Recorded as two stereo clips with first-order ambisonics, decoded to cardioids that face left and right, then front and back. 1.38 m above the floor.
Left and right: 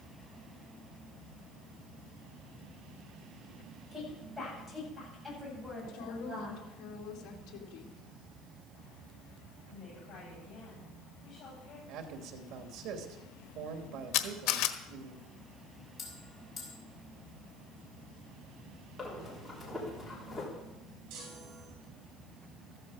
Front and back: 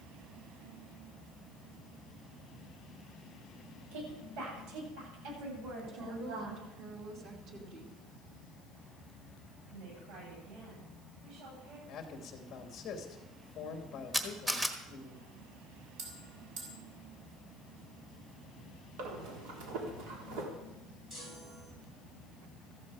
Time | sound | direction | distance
3.9 | a woman speaking | straight behind | 9 m
5.9 | a woman speaking | 130° left | 3 m
9.7 | a woman speaking | 155° left | 10 m
11.9 | a man speaking | 60° right | 2.5 m
14.1 | a camera shutter | 100° left | 1.3 m
16.0 | a bell | 165° left | 4.5 m
19.0 | breathing | straight behind | 3.5 m
21.1 | a chime | 110° right | 8 m